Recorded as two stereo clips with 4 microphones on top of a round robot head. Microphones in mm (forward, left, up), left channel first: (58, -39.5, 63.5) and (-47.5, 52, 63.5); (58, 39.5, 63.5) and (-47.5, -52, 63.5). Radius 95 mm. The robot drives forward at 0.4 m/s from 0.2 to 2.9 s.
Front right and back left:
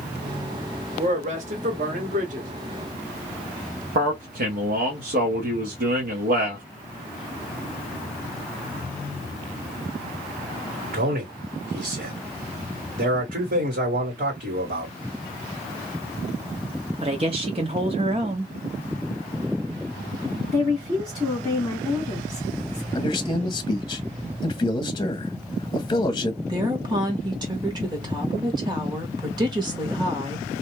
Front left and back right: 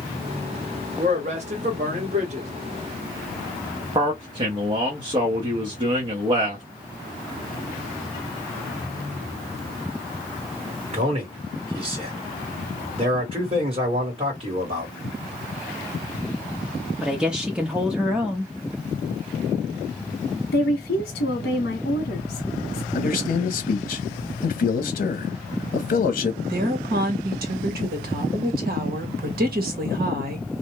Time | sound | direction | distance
1.0 | a man speaking | straight behind | 0.9 m
4.0 | a man speaking | 165° left | 0.9 m
10.9 | a man speaking | 165° left | 1.6 m
17.0 | a woman speaking | 140° left | 0.5 m
20.5 | a woman speaking | 40° left | 0.9 m
22.9 | a man speaking | 25° left | 0.6 m
26.5 | a woman speaking | 160° right | 1.2 m